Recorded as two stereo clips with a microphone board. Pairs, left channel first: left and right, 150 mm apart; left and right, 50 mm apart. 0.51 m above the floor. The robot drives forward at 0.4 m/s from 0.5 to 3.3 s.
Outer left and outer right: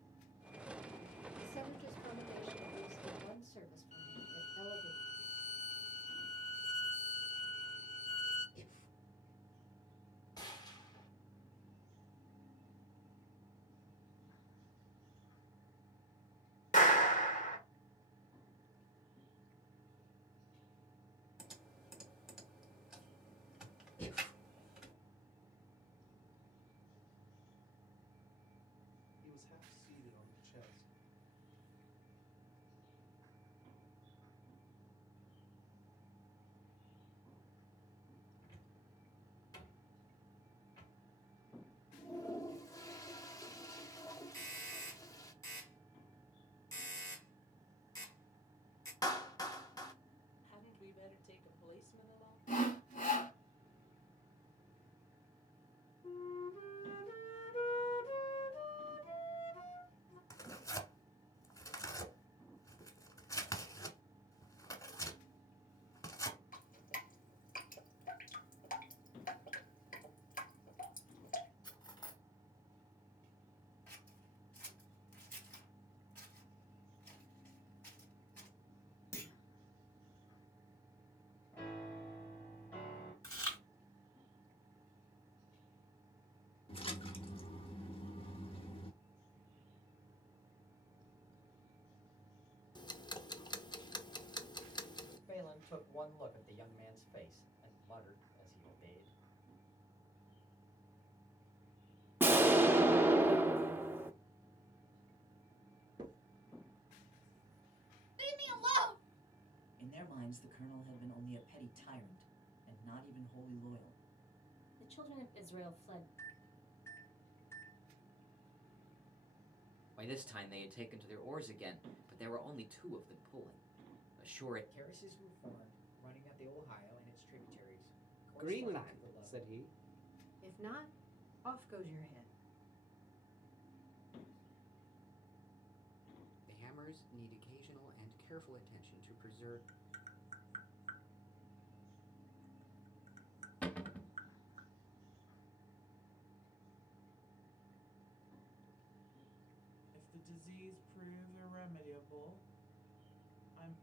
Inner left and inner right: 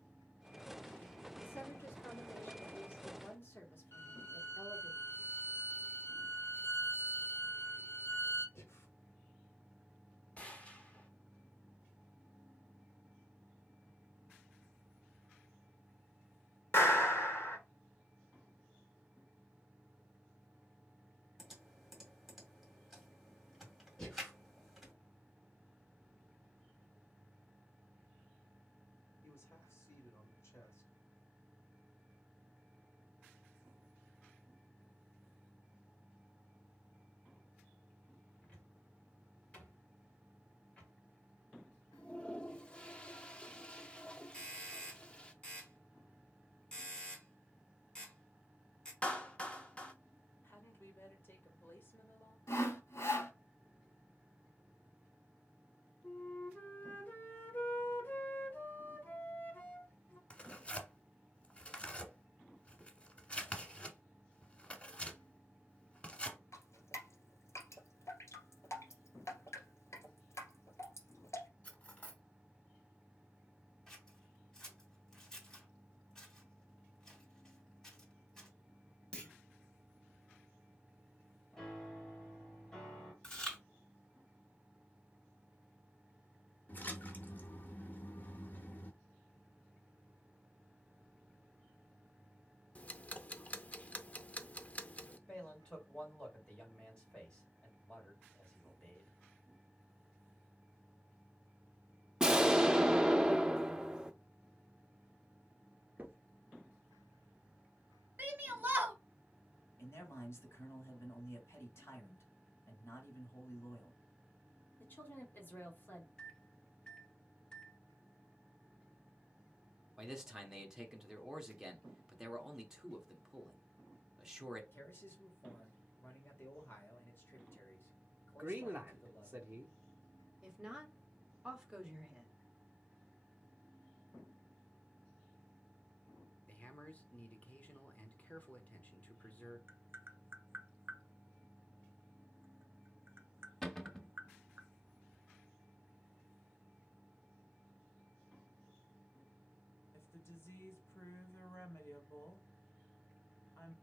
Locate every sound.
1.4 s a woman speaking: 50° left (ahead or behind), 1.8 m
3.9 s a violin: 50° left (ahead or behind), 1.4 m
8.6 s breathing: 60° left (ahead or behind), 1.1 m
10.4 s a gunshot: 25° left (ahead or behind), 1.0 m
16.7 s a clap: 55° left (ahead or behind), 1.5 m
21.4 s typing on a keyboard: 5° right (ahead or behind), 1.7 m
24.0 s breathing: 10° left (ahead or behind), 2 m
29.2 s a man speaking: 60° left (ahead or behind), 1.9 m
38.4 s a cupboard door: 25° left (ahead or behind), 2 m
41.9 s a toilet flushing: 20° left (ahead or behind), 0.6 m
44.3 s a doorbell: 20° left (ahead or behind), 3 m
49.0 s a clap: 25° left (ahead or behind), 0.9 m
50.4 s a woman speaking: 45° left (ahead or behind), 1.9 m
52.5 s sawing: 65° left (ahead or behind), 1.1 m
56.0 s a flute: 40° left (ahead or behind), 1.2 m
60.3 s tearing paper: 20° left (ahead or behind), 1.0 m
66.5 s dripping: 70° left (ahead or behind), 1.8 m
71.6 s cutlery clinking: 30° left (ahead or behind), 2 m
73.9 s scissors: 10° left (ahead or behind), 2.5 m
79.1 s a clunk: 15° left (ahead or behind), 1.0 m
81.5 s a piano: 15° left (ahead or behind), 2.0 m
83.2 s chewing: 20° left (ahead or behind), 2 m
86.7 s a splash: 40° left (ahead or behind), 0.9 m
92.8 s ticking: 30° left (ahead or behind), 0.5 m
95.3 s a man speaking: 25° left (ahead or behind), 2.5 m
102.2 s an explosion: 15° right (ahead or behind), 0.5 m
106.0 s a crack: 30° right (ahead or behind), 1.3 m
108.2 s a shout: 35° right (ahead or behind), 1.5 m
109.8 s a man speaking: 65° left (ahead or behind), 1.9 m
114.8 s a woman speaking: 45° left (ahead or behind), 1.5 m
116.2 s a microwave: 15° left (ahead or behind), 0.5 m
120.0 s a man speaking: 10° right (ahead or behind), 1.2 m
124.7 s a man speaking: 50° left (ahead or behind), 1.8 m
128.4 s a man speaking: 30° right (ahead or behind), 0.8 m
130.4 s a woman speaking: 15° right (ahead or behind), 1.2 m
136.5 s a man speaking: 30° left (ahead or behind), 1.0 m
139.7 s tapping: 45° right (ahead or behind), 0.7 m
143.6 s a cupboard door: 10° left (ahead or behind), 0.7 m
149.9 s a woman speaking: 60° left (ahead or behind), 1.5 m